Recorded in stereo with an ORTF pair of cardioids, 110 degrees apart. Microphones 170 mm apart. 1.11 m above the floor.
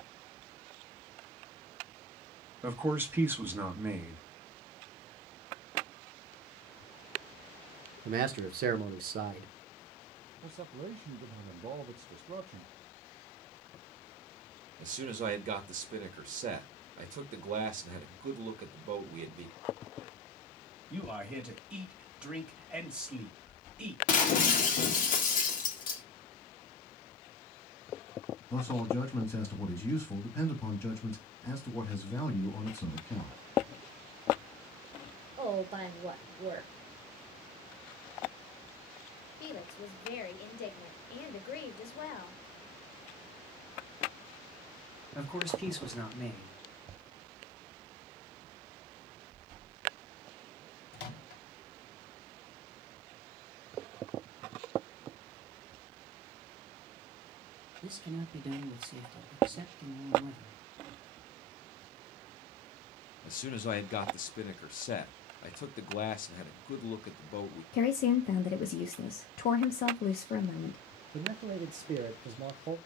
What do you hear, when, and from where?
2.6 s a man speaking: 10° right, 0.9 m
8.1 s a man speaking: 60° right, 0.7 m
10.4 s a man speaking: 40° right, 0.5 m
14.8 s a man speaking: 50° right, 0.9 m
20.9 s a man speaking: 5° right, 1.3 m
24.1 s breaking glass: 50° left, 0.7 m
28.5 s a man speaking: 15° left, 1.6 m
35.4 s a woman speaking: 35° right, 1.2 m
39.4 s a woman speaking: 65° left, 0.9 m
45.1 s a man speaking: straight ahead, 1.0 m
50.9 s a microwave: 65° left, 0.7 m
57.8 s a man speaking: 30° right, 1.0 m
63.2 s a man speaking: 55° left, 0.6 m
67.7 s a woman speaking: 55° left, 0.5 m
71.1 s a man speaking: 50° right, 0.5 m